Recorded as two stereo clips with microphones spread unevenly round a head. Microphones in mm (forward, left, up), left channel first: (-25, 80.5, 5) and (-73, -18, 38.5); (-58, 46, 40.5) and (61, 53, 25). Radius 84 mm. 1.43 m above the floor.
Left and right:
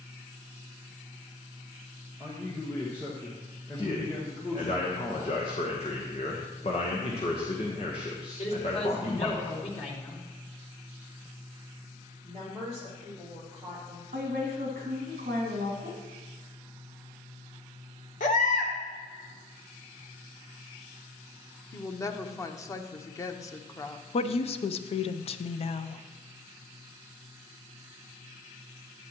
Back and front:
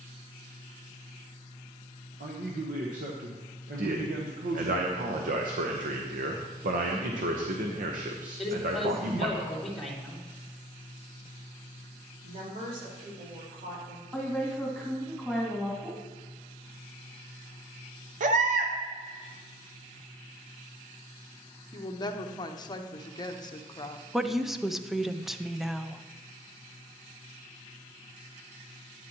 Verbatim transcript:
I eagerly accepted, and we began to close. And I apologize for entering here, but I am interested in airships, Just and I because thought you you know might. before we thank them. Numbers of people were caught in. Are you ready for a Korean choir to waffle? You will never find ciphers again, said Crow. What use was freedom to me now?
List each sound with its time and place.
2.2 s a man speaking: 15° right, 1.3 m
3.8 s a man speaking: 5° left, 1.0 m
8.4 s a man speaking: 90° left, 3.5 m
12.2 s a woman speaking: 15° right, 4 m
14.1 s a woman speaking: 80° right, 2 m
18.2 s a baby crying: 20° left, 1.3 m
21.7 s a woman speaking: 125° left, 1.0 m
24.1 s a woman speaking: 90° left, 0.7 m